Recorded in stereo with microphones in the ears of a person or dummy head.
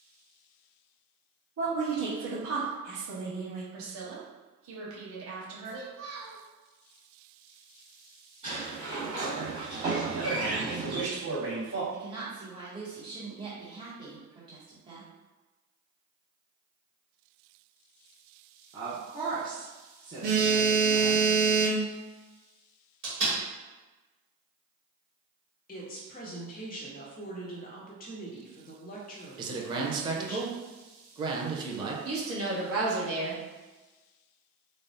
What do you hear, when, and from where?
1.6 s a woman speaking: 85° right, 1.1 m
3.7 s a woman speaking: 80° right, 1.0 m
5.7 s a child speaking: 75° right (ahead or behind), 1.0 m
8.4 s a sliding door: 30° right (ahead or behind), 1.0 m
10.0 s a man speaking: 75° right (ahead or behind), 1.5 m
11.9 s a woman speaking: 25° right (ahead or behind), 0.7 m
18.7 s a woman speaking: 25° right (ahead or behind), 0.7 m
20.2 s a phone buzzing: 55° right (ahead or behind), 1.1 m
23.0 s a door slam: 60° right (ahead or behind), 1.2 m
25.7 s a woman speaking: 40° left (ahead or behind), 0.6 m
29.4 s a man speaking: 25° right (ahead or behind), 0.7 m
32.0 s a woman speaking: 70° right (ahead or behind), 1.0 m